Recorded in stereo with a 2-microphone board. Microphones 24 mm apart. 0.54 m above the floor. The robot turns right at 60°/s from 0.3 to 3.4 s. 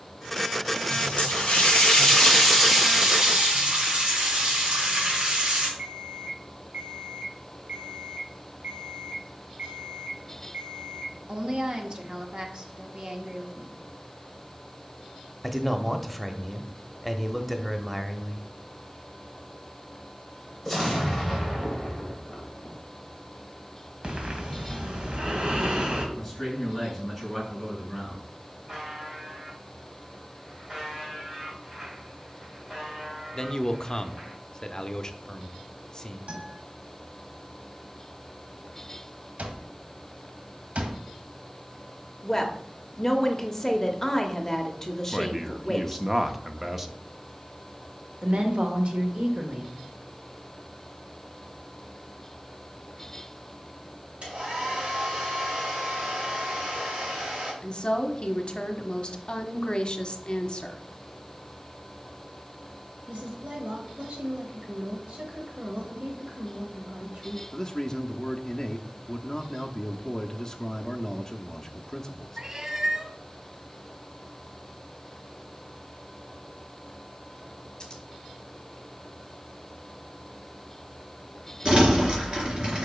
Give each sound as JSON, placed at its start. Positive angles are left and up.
{"t": 0.9, "sound": "a running tap", "azimuth_deg": 80, "distance_m": 4.5}
{"t": 5.8, "sound": "an alarm clock", "side_deg": -65, "distance_m": 3.5}
{"t": 11.3, "sound": "a woman speaking", "side_deg": -35, "distance_m": 1.3}
{"t": 15.4, "sound": "a man speaking", "side_deg": 5, "distance_m": 1.0}
{"t": 20.6, "sound": "an explosion", "side_deg": -5, "distance_m": 2.5}
{"t": 24.0, "sound": "breathing", "side_deg": -50, "distance_m": 1.9}
{"t": 26.1, "sound": "a man speaking", "side_deg": -5, "distance_m": 5.5}
{"t": 28.7, "sound": "a buzzer", "side_deg": -25, "distance_m": 3.5}
{"t": 33.3, "sound": "a man speaking", "side_deg": 30, "distance_m": 0.7}
{"t": 36.3, "sound": "a guitar", "side_deg": -70, "distance_m": 3.0}
{"t": 39.4, "sound": "an alarm clock", "side_deg": -85, "distance_m": 1.2}
{"t": 42.2, "sound": "a woman speaking", "side_deg": 15, "distance_m": 1.1}
{"t": 45.1, "sound": "a man speaking", "side_deg": -15, "distance_m": 0.8}
{"t": 48.2, "sound": "a woman speaking", "side_deg": -60, "distance_m": 1.8}
{"t": 54.2, "sound": "a hair dryer", "side_deg": -60, "distance_m": 4.5}
{"t": 57.6, "sound": "a woman speaking", "side_deg": 45, "distance_m": 1.0}
{"t": 63.1, "sound": "a woman speaking", "side_deg": -70, "distance_m": 2.5}
{"t": 67.5, "sound": "a man speaking", "side_deg": 20, "distance_m": 0.6}
{"t": 72.4, "sound": "a cat meowing", "side_deg": -25, "distance_m": 1.6}
{"t": 77.8, "sound": "scissors", "side_deg": 30, "distance_m": 1.5}
{"t": 81.7, "sound": "crumpling", "side_deg": -40, "distance_m": 4.0}